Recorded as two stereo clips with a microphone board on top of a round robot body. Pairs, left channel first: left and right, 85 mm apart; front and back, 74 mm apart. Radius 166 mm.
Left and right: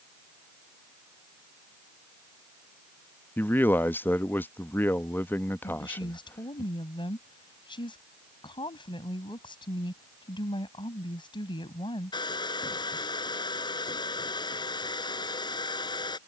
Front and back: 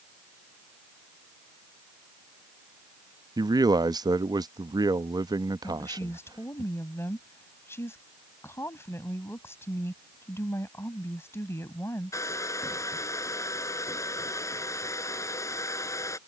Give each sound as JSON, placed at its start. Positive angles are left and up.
{"t": 3.4, "sound": "a man speaking", "azimuth_deg": 155}
{"t": 5.6, "sound": "a woman speaking", "azimuth_deg": 60}
{"t": 12.1, "sound": "a hair dryer", "azimuth_deg": 50}